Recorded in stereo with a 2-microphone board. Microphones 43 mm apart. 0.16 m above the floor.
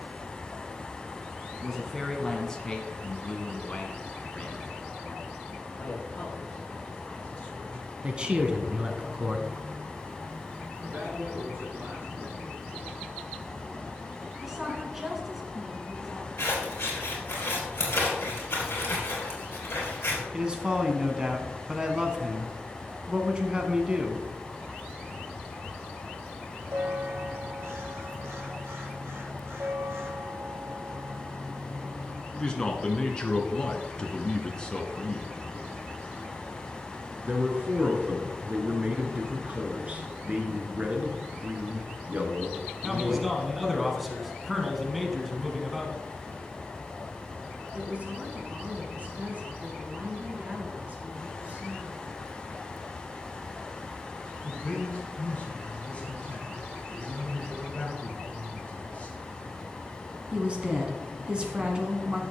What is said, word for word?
It was a fairy landscape in blue and white and red. They cheered him when he left the court. I saw her just as clean. It is folly, no doubt, but I love him. What would you have me do? It is not the nature of life to believe itself weak. There were four of them. They were made of different colors, being red, green, yellow. Now he is gone, and other officers, colonels and majors are moving about. It was hard to follow the steps of the winding valleys from the south. The greatest punishment of this attack is known as the gravity. He was dead. His fragile,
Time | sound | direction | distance
1.6 | a man speaking | centre (ahead or behind) | 1.3 m
8.0 | a man speaking | 25° right (ahead or behind) | 1.0 m
10.8 | a man speaking | 70° right (ahead or behind) | 4.5 m
14.4 | a woman speaking | 10° right (ahead or behind) | 1.4 m
16.4 | scissors | 70° left (ahead or behind) | 3.5 m
20.3 | a man speaking | 20° right (ahead or behind) | 1.1 m
26.7 | a bell | 70° right (ahead or behind) | 1.2 m
32.3 | a man speaking | 20° left (ahead or behind) | 1.4 m
37.2 | a man speaking | 35° right (ahead or behind) | 1.9 m
42.8 | a man speaking | 5° right (ahead or behind) | 1.6 m
47.7 | a woman speaking | 40° right (ahead or behind) | 2.5 m
54.4 | a man speaking | 35° left (ahead or behind) | 2.5 m
60.3 | a woman speaking | 25° right (ahead or behind) | 1.5 m